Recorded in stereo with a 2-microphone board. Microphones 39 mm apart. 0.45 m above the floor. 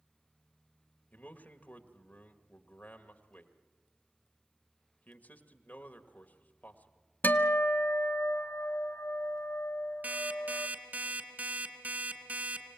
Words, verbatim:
He motioned towards the room where Graham must wait. He insisted no other course was possible.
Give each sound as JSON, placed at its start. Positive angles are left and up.
{"t": 1.1, "sound": "a man speaking", "side_deg": 45, "distance_m": 1.7}
{"t": 7.2, "sound": "a guitar", "side_deg": 60, "distance_m": 0.9}
{"t": 10.0, "sound": "an alarm clock", "side_deg": -50, "distance_m": 2.5}